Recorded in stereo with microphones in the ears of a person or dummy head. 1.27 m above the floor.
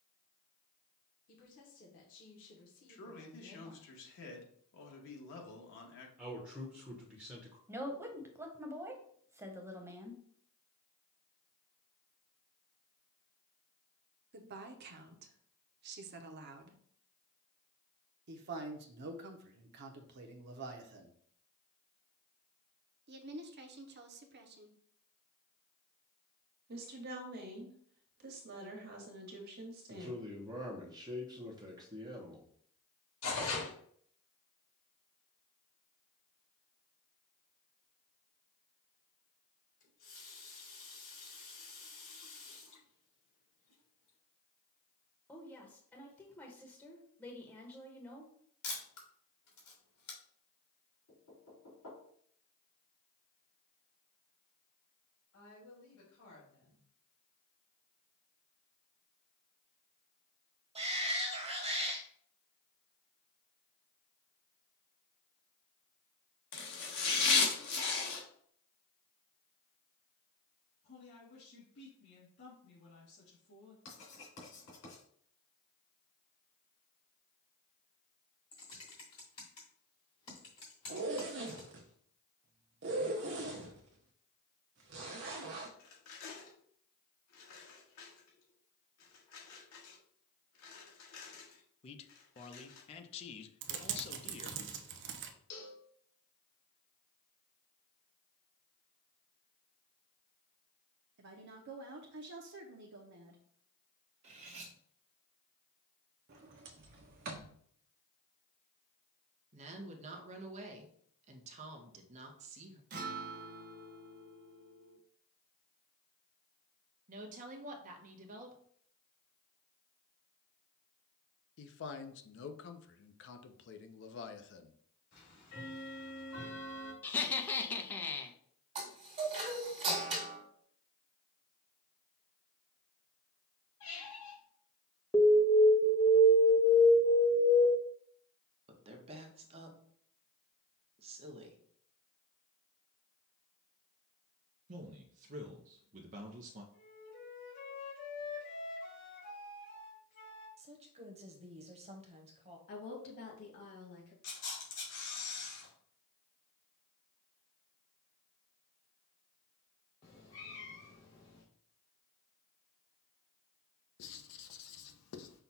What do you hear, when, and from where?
1.3 s a woman speaking: 45° left (ahead or behind), 1.0 m
2.9 s a man speaking: 65° left (ahead or behind), 1.3 m
6.2 s a man speaking: 10° right (ahead or behind), 1.0 m
7.7 s a woman speaking: 10° right (ahead or behind), 0.8 m
14.3 s a woman speaking: 50° right (ahead or behind), 0.7 m
18.3 s a man speaking: 55° right (ahead or behind), 0.6 m
23.1 s a woman speaking: 50° right (ahead or behind), 0.8 m
26.7 s a woman speaking: 55° right (ahead or behind), 1.4 m
29.9 s a man speaking: 25° right (ahead or behind), 0.8 m
33.2 s tearing paper: 80° left, 2.5 m
39.8 s a running tap: 75° left (ahead or behind), 3 m
45.3 s a woman speaking: 5° left (ahead or behind), 0.9 m
48.6 s a camera shutter: 75° left (ahead or behind), 1.9 m
51.1 s knocking: 85° left, 2.5 m
55.3 s a woman speaking: 80° left, 2.5 m
60.8 s a shout: 30° right (ahead or behind), 0.8 m
66.5 s chopping: 50° left (ahead or behind), 1.1 m
70.8 s a woman speaking: 50° left (ahead or behind), 2 m
73.8 s writing: 70° left (ahead or behind), 2.5 m
78.5 s typing on a keyboard: 25° left (ahead or behind), 1.2 m
80.9 s a zipper: 45° right (ahead or behind), 0.7 m
85.8 s cutlery clinking: 70° left (ahead or behind), 1.7 m
91.8 s a man speaking: 30° left (ahead or behind), 0.7 m
93.6 s typing on a keyboard: 55° right (ahead or behind), 0.7 m
95.5 s a cowbell: 85° left, 2 m
101.2 s a woman speaking: 60° right (ahead or behind), 0.6 m
104.2 s cutlery clinking: 35° right (ahead or behind), 1.1 m
106.3 s a sliding door: 40° right (ahead or behind), 0.6 m
109.5 s a woman speaking: 35° right (ahead or behind), 0.7 m
112.9 s a guitar: 50° right (ahead or behind), 0.7 m
117.1 s a woman speaking: 45° right (ahead or behind), 0.9 m
121.6 s a man speaking: 60° left (ahead or behind), 0.6 m
125.1 s ticking: 85° left, 2.5 m
127.0 s laughter: 10° left (ahead or behind), 0.6 m
128.8 s a chime: 35° right (ahead or behind), 1.7 m
133.8 s a squeak: 75° left (ahead or behind), 2.5 m
135.1 s an alarm: 10° left (ahead or behind), 0.6 m
138.7 s a woman speaking: 30° right (ahead or behind), 1.0 m
144.7 s a man speaking: 40° right (ahead or behind), 0.6 m
146.7 s a flute: 55° left (ahead or behind), 2.5 m
150.6 s a woman speaking: 30° right (ahead or behind), 0.9 m
152.7 s a woman speaking: 55° left (ahead or behind), 2 m
154.2 s a camera shutter: 60° left (ahead or behind), 2.5 m
160.0 s a cat meowing: 20° left (ahead or behind), 0.5 m
164.0 s writing: 80° left, 0.7 m